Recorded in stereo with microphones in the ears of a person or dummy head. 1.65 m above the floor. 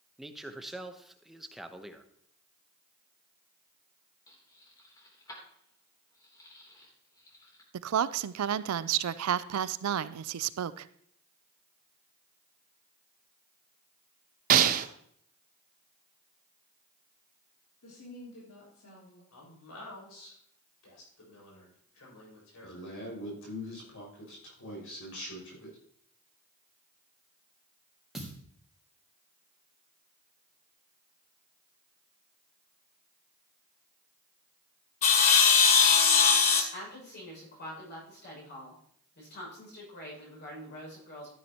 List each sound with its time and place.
0.2 s a man speaking: 5° left (ahead or behind), 1.0 m
4.3 s keys jangling: 25° left (ahead or behind), 3 m
7.7 s a woman speaking: 80° right, 0.5 m
14.5 s a gunshot: 35° right (ahead or behind), 0.7 m
17.8 s a woman speaking: 80° left, 3 m
19.3 s a man speaking: 85° left, 6.5 m
22.6 s a man speaking: 65° left (ahead or behind), 6 m
28.1 s a thud: 5° left (ahead or behind), 2.0 m
35.0 s sawing: 45° left (ahead or behind), 1.4 m
36.7 s a woman speaking: 45° left (ahead or behind), 6.5 m